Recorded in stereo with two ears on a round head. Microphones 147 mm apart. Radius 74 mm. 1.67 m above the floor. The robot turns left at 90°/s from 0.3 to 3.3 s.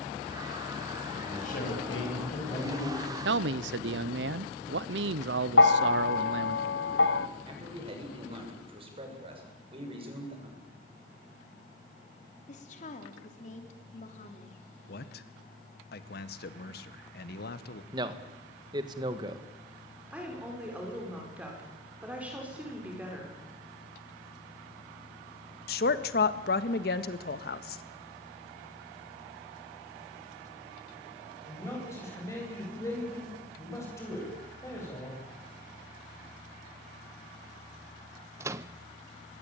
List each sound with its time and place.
1.2 s a man speaking: 150° left, 9 m; by 3.1 s 20° right, 9 m
3.2 s a man speaking: 70° right (ahead or behind), 0.7 m; by 6.6 s 75° right (ahead or behind), 0.7 m
5.6 s a bell: 70° left (ahead or behind), 1.3 m
7.5 s a man speaking: 35° right (ahead or behind), 7 m
12.5 s a woman speaking: 50° left (ahead or behind), 3.5 m
14.9 s a man speaking: 70° left (ahead or behind), 1.7 m
17.9 s a man speaking: 25° right (ahead or behind), 1.9 m
20.1 s a woman speaking: 10° right (ahead or behind), 6.5 m
25.7 s a woman speaking: 60° left (ahead or behind), 1.6 m
31.4 s a man speaking: 15° left (ahead or behind), 9.5 m
38.4 s a microwave: 15° right (ahead or behind), 0.6 m